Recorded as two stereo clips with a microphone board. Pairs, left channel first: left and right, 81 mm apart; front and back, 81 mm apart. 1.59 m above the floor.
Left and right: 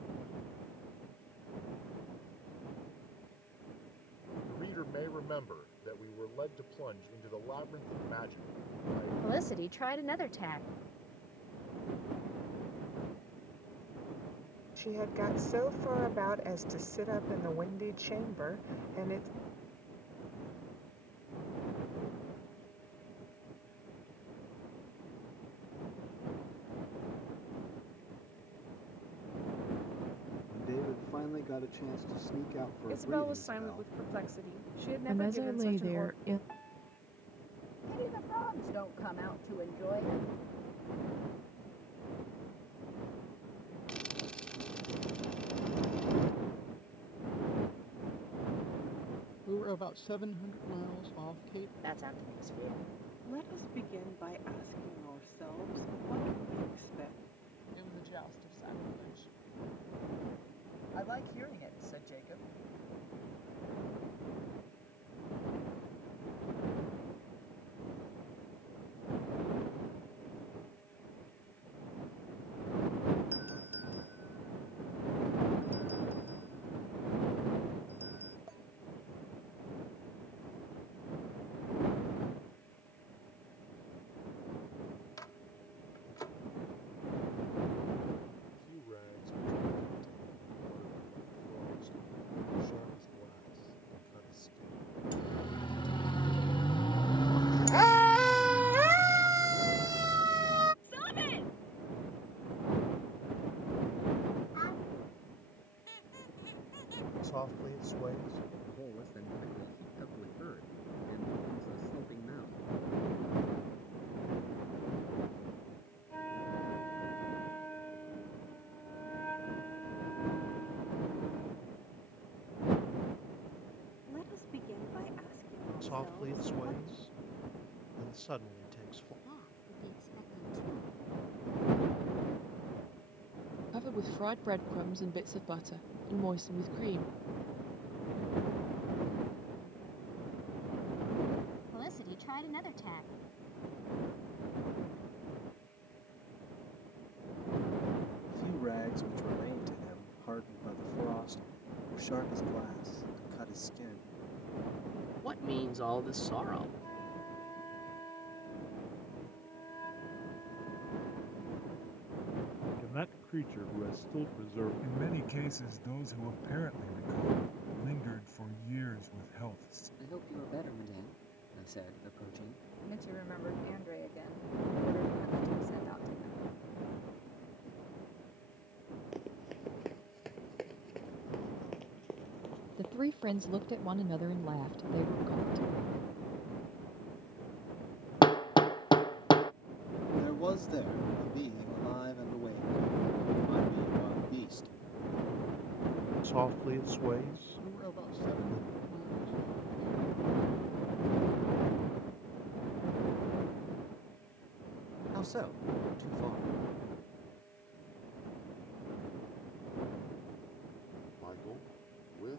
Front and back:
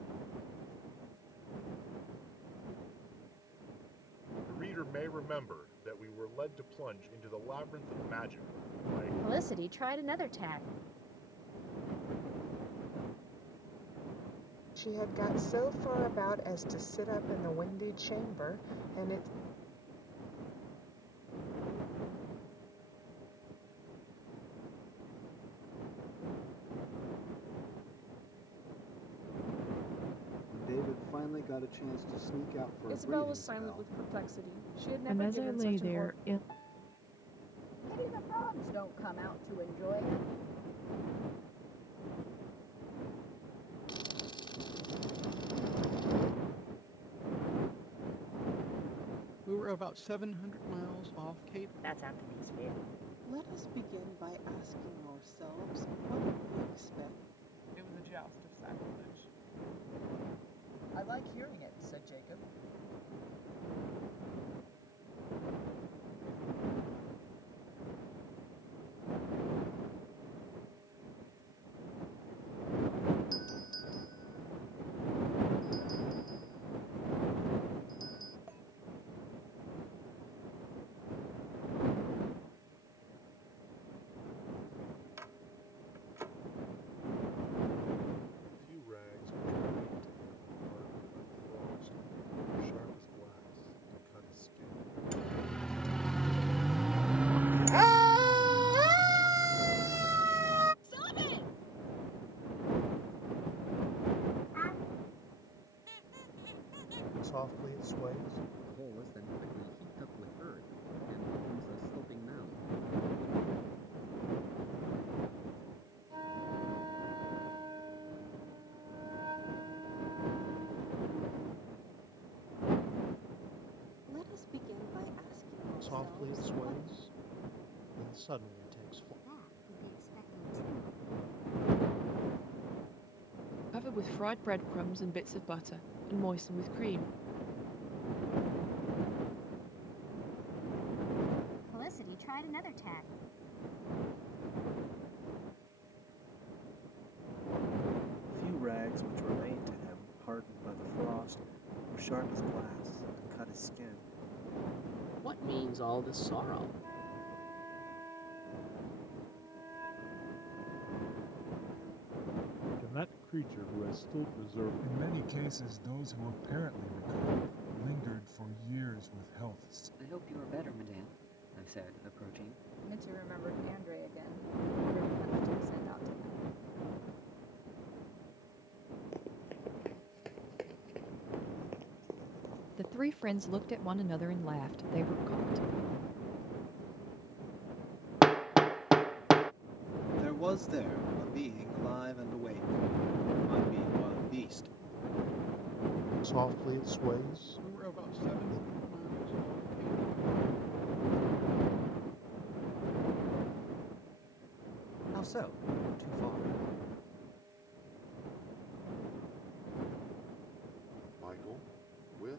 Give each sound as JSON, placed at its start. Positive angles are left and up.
{"t": 4.5, "sound": "a man speaking", "azimuth_deg": 80}
{"t": 9.2, "sound": "a woman speaking", "azimuth_deg": 135}
{"t": 14.8, "sound": "a woman speaking", "azimuth_deg": -40}
{"t": 30.5, "sound": "a man speaking", "azimuth_deg": 45}
{"t": 32.9, "sound": "a woman speaking", "azimuth_deg": -145}
{"t": 35.1, "sound": "a woman speaking", "azimuth_deg": -55}
{"t": 36.5, "sound": "a piano", "azimuth_deg": 15}
{"t": 37.9, "sound": "a woman speaking", "azimuth_deg": 40}
{"t": 43.9, "sound": "frying", "azimuth_deg": 10}
{"t": 49.5, "sound": "a man speaking", "azimuth_deg": 90}
{"t": 51.8, "sound": "a man speaking", "azimuth_deg": -65}
{"t": 53.3, "sound": "a woman speaking", "azimuth_deg": 155}
{"t": 57.7, "sound": "a woman speaking", "azimuth_deg": 115}
{"t": 61.0, "sound": "a woman speaking", "azimuth_deg": 40}
{"t": 73.3, "sound": "a doorbell", "azimuth_deg": -30}
{"t": 78.5, "sound": "a clink", "azimuth_deg": -115}
{"t": 85.2, "sound": "a microwave", "azimuth_deg": 125}
{"t": 88.5, "sound": "a man speaking", "azimuth_deg": 75}
{"t": 95.1, "sound": "a siren", "azimuth_deg": 80}
{"t": 100.8, "sound": "a shout", "azimuth_deg": 20}
{"t": 104.5, "sound": "a child speaking", "azimuth_deg": 65}
{"t": 105.9, "sound": "a squeak", "azimuth_deg": 135}
{"t": 107.2, "sound": "a man speaking", "azimuth_deg": 45}
{"t": 108.7, "sound": "a man speaking", "azimuth_deg": 135}
{"t": 116.1, "sound": "a flute", "azimuth_deg": 155}
{"t": 124.1, "sound": "a woman speaking", "azimuth_deg": 150}
{"t": 125.8, "sound": "a man speaking", "azimuth_deg": 170}
{"t": 129.2, "sound": "a woman speaking", "azimuth_deg": 50}
{"t": 133.7, "sound": "a woman speaking", "azimuth_deg": -75}
{"t": 141.7, "sound": "a woman speaking", "azimuth_deg": 50}
{"t": 148.3, "sound": "a man speaking", "azimuth_deg": 120}
{"t": 155.2, "sound": "a man speaking", "azimuth_deg": 5}
{"t": 156.8, "sound": "a flute", "azimuth_deg": 125}
{"t": 162.8, "sound": "a man speaking", "azimuth_deg": 30}
{"t": 164.8, "sound": "a man speaking", "azimuth_deg": 145}
{"t": 170.0, "sound": "a man speaking", "azimuth_deg": 110}
{"t": 172.9, "sound": "a woman speaking", "azimuth_deg": 135}
{"t": 179.1, "sound": "running footsteps", "azimuth_deg": -5}
{"t": 182.8, "sound": "a woman speaking", "azimuth_deg": -95}
{"t": 188.2, "sound": "hammering", "azimuth_deg": 95}
{"t": 190.2, "sound": "a man speaking", "azimuth_deg": 95}
{"t": 196.2, "sound": "a man speaking", "azimuth_deg": -30}
{"t": 197.6, "sound": "a man speaking", "azimuth_deg": 75}
{"t": 205.1, "sound": "a man speaking", "azimuth_deg": -50}
{"t": 211.2, "sound": "a man speaking", "azimuth_deg": 90}